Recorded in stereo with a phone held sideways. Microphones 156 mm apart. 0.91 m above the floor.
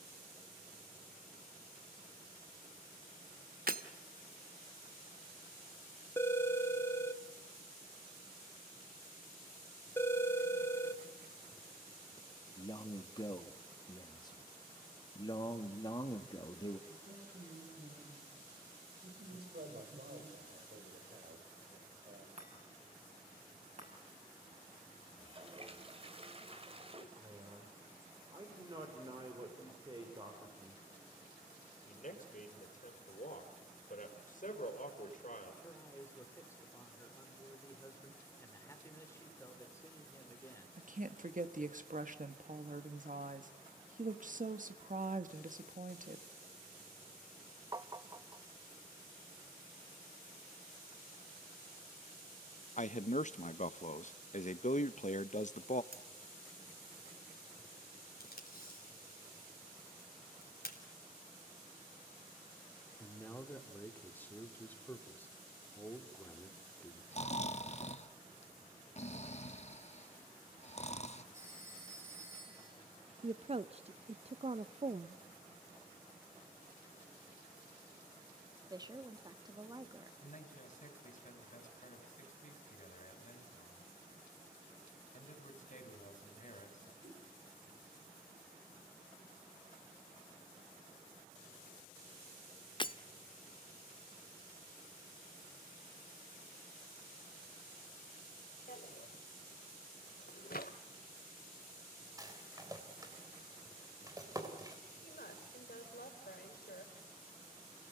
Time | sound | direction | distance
3.7 | breaking glass | 65° right (ahead or behind) | 1.4 m
6.2 | a phone ringing | 15° left (ahead or behind) | 0.8 m
12.6 | a man speaking | 25° left (ahead or behind) | 1.1 m
16.9 | a woman speaking | 65° right (ahead or behind) | 10 m
19.3 | a man speaking | 80° right | 5 m
22.4 | a chime | 45° right (ahead or behind) | 5.5 m
25.2 | a toilet flushing | 35° right (ahead or behind) | 1.5 m
27.1 | a man speaking | 30° right (ahead or behind) | 4 m
31.9 | a man speaking | 55° left (ahead or behind) | 4.5 m
35.6 | a man speaking | 15° left (ahead or behind) | 2.5 m
40.8 | a woman speaking | 55° right (ahead or behind) | 1.5 m
47.7 | tapping | 25° right (ahead or behind) | 0.6 m
52.8 | a man speaking | 50° left (ahead or behind) | 0.6 m
55.9 | cutlery clinking | 70° right (ahead or behind) | 1.7 m
58.2 | tape being pulled | 75° left (ahead or behind) | 3.5 m
63.0 | a man speaking | 10° left (ahead or behind) | 2.5 m
67.1 | snoring | 45° left (ahead or behind) | 0.9 m
71.3 | a phone ringing | 20° right (ahead or behind) | 5 m
73.2 | a woman speaking | 40° right (ahead or behind) | 0.5 m
78.7 | a woman speaking | 25° right (ahead or behind) | 1.4 m
80.2 | a man speaking | 55° left (ahead or behind) | 4 m
87.0 | a whoosh | 60° right (ahead or behind) | 9.5 m
92.8 | breaking glass | 30° left (ahead or behind) | 0.7 m
98.7 | a drawer | 70° left (ahead or behind) | 1.3 m
102.2 | a rattle | 25° right (ahead or behind) | 3 m
105.0 | a woman speaking | 80° left | 4.5 m